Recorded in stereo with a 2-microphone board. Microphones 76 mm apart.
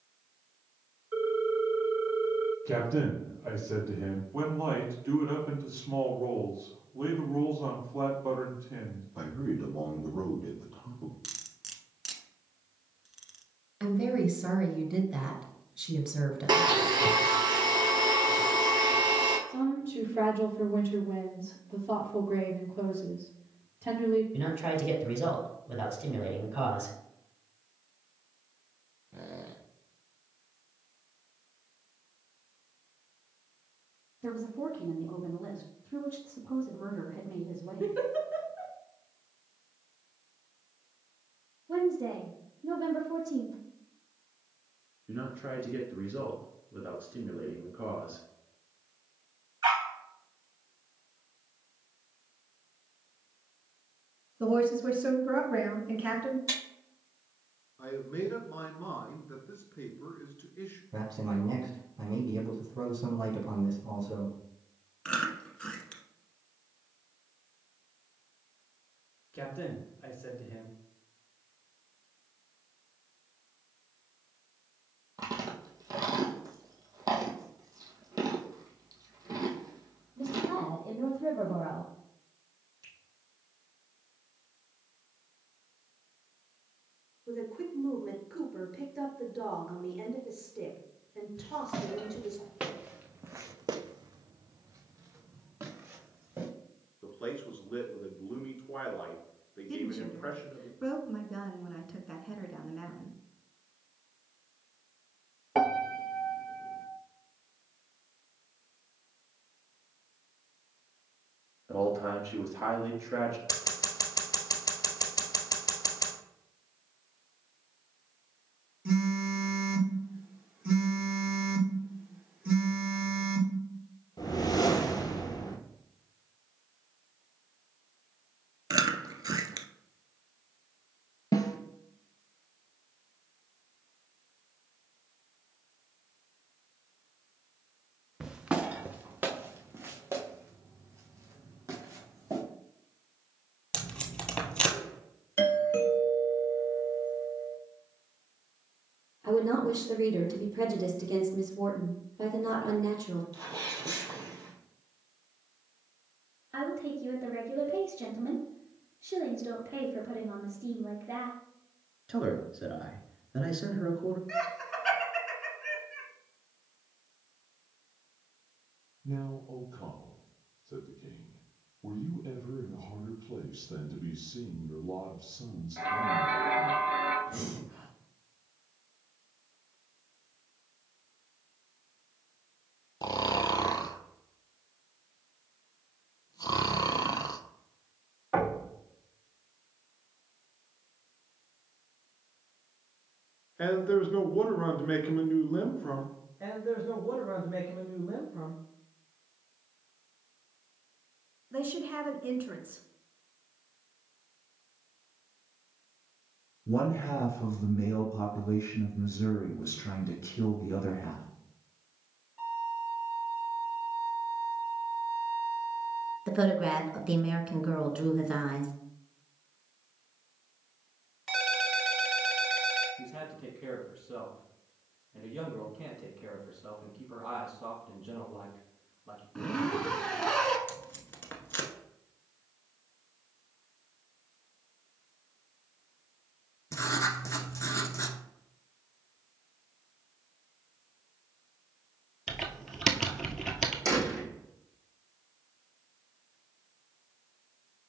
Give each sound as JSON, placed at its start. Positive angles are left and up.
{"t": 1.1, "sound": "a ringtone", "side_deg": -25, "distance_m": 0.5}
{"t": 2.6, "sound": "a man speaking", "side_deg": -35, "distance_m": 2.5}
{"t": 4.3, "sound": "a man speaking", "side_deg": -40, "distance_m": 3.5}
{"t": 9.2, "sound": "a man speaking", "side_deg": -20, "distance_m": 2.5}
{"t": 11.2, "sound": "cutlery clinking", "side_deg": -5, "distance_m": 0.9}
{"t": 13.8, "sound": "a woman speaking", "side_deg": -10, "distance_m": 2.0}
{"t": 16.5, "sound": "a blender", "side_deg": -80, "distance_m": 1.2}
{"t": 19.5, "sound": "a woman speaking", "side_deg": -30, "distance_m": 3.0}
{"t": 24.3, "sound": "a man speaking", "side_deg": -35, "distance_m": 2.5}
{"t": 29.1, "sound": "a squeak", "side_deg": -30, "distance_m": 1.2}
{"t": 34.2, "sound": "a woman speaking", "side_deg": -30, "distance_m": 2.5}
{"t": 37.8, "sound": "a giggle", "side_deg": -25, "distance_m": 1.5}
{"t": 41.7, "sound": "a woman speaking", "side_deg": -65, "distance_m": 2.0}
{"t": 45.1, "sound": "a man speaking", "side_deg": -25, "distance_m": 1.4}
{"t": 49.6, "sound": "a dog barking", "side_deg": -80, "distance_m": 2.0}
{"t": 54.4, "sound": "a woman speaking", "side_deg": -25, "distance_m": 1.2}
{"t": 56.5, "sound": "breaking glass", "side_deg": -45, "distance_m": 3.0}
{"t": 57.8, "sound": "a man speaking", "side_deg": 30, "distance_m": 1.3}
{"t": 60.9, "sound": "a man speaking", "side_deg": -65, "distance_m": 3.0}
{"t": 65.0, "sound": "chewing", "side_deg": 15, "distance_m": 1.0}
{"t": 69.3, "sound": "a man speaking", "side_deg": 20, "distance_m": 1.7}
{"t": 75.2, "sound": "chewing", "side_deg": -55, "distance_m": 1.4}
{"t": 80.2, "sound": "a woman speaking", "side_deg": -50, "distance_m": 2.5}
{"t": 82.8, "sound": "a finger snap", "side_deg": -50, "distance_m": 3.5}
{"t": 87.3, "sound": "a woman speaking", "side_deg": -5, "distance_m": 2.0}
{"t": 91.4, "sound": "footsteps", "side_deg": 0, "distance_m": 1.9}
{"t": 97.0, "sound": "a man speaking", "side_deg": 20, "distance_m": 1.5}
{"t": 99.7, "sound": "a woman speaking", "side_deg": 5, "distance_m": 1.1}
{"t": 105.5, "sound": "a piano", "side_deg": 0, "distance_m": 1.0}
{"t": 111.7, "sound": "a man speaking", "side_deg": -45, "distance_m": 2.0}
{"t": 113.5, "sound": "scissors", "side_deg": 55, "distance_m": 1.5}
{"t": 118.8, "sound": "a phone buzzing", "side_deg": -20, "distance_m": 1.9}
{"t": 124.2, "sound": "a whoosh", "side_deg": 65, "distance_m": 1.1}
{"t": 128.7, "sound": "chewing", "side_deg": -65, "distance_m": 0.5}
{"t": 131.3, "sound": "a snare drum", "side_deg": 60, "distance_m": 0.8}
{"t": 138.2, "sound": "footsteps", "side_deg": -5, "distance_m": 0.7}
{"t": 143.7, "sound": "tape being pulled", "side_deg": 10, "distance_m": 1.3}
{"t": 145.4, "sound": "a doorbell", "side_deg": 30, "distance_m": 1.8}
{"t": 149.2, "sound": "a woman speaking", "side_deg": -55, "distance_m": 2.5}
{"t": 153.3, "sound": "a sneeze", "side_deg": -60, "distance_m": 3.0}
{"t": 156.5, "sound": "a woman speaking", "side_deg": -35, "distance_m": 2.0}
{"t": 162.1, "sound": "a man speaking", "side_deg": -10, "distance_m": 1.4}
{"t": 164.3, "sound": "laughter", "side_deg": 5, "distance_m": 1.6}
{"t": 169.0, "sound": "a man speaking", "side_deg": -55, "distance_m": 3.5}
{"t": 175.8, "sound": "a bell", "side_deg": -20, "distance_m": 1.0}
{"t": 177.3, "sound": "breathing", "side_deg": -25, "distance_m": 3.0}
{"t": 183.0, "sound": "snoring", "side_deg": 65, "distance_m": 0.5}
{"t": 188.3, "sound": "knocking", "side_deg": -25, "distance_m": 3.5}
{"t": 193.6, "sound": "a man speaking", "side_deg": 20, "distance_m": 1.2}
{"t": 196.4, "sound": "a man speaking", "side_deg": -30, "distance_m": 1.4}
{"t": 201.5, "sound": "a woman speaking", "side_deg": -30, "distance_m": 1.1}
{"t": 206.7, "sound": "a man speaking", "side_deg": 40, "distance_m": 2.0}
{"t": 212.4, "sound": "a violin", "side_deg": -20, "distance_m": 2.5}
{"t": 216.3, "sound": "a woman speaking", "side_deg": -15, "distance_m": 1.1}
{"t": 221.3, "sound": "a ringtone", "side_deg": 0, "distance_m": 1.2}
{"t": 223.0, "sound": "a man speaking", "side_deg": -10, "distance_m": 3.5}
{"t": 229.3, "sound": "a zipper", "side_deg": 10, "distance_m": 0.9}
{"t": 230.7, "sound": "tape being pulled", "side_deg": 30, "distance_m": 0.8}
{"t": 236.7, "sound": "writing", "side_deg": 40, "distance_m": 1.1}
{"t": 242.3, "sound": "typing on a keyboard", "side_deg": 5, "distance_m": 0.9}
{"t": 243.8, "sound": "a door slam", "side_deg": -45, "distance_m": 3.0}